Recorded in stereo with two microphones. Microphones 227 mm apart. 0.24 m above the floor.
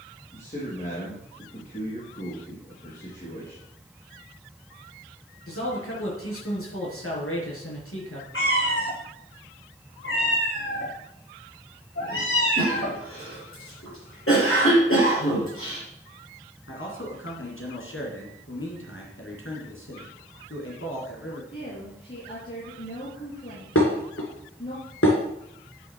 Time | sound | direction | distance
0.3 | a man speaking | 35° left (ahead or behind) | 4 m
5.5 | a man speaking | 75° left (ahead or behind) | 4.5 m
8.3 | a cat meowing | 55° left (ahead or behind) | 5.5 m
12.6 | a cough | 65° left (ahead or behind) | 6.5 m
16.7 | a man speaking | 65° left (ahead or behind) | 2.5 m
21.5 | a woman speaking | 45° left (ahead or behind) | 5 m
23.8 | dishes clattering | 75° left (ahead or behind) | 2 m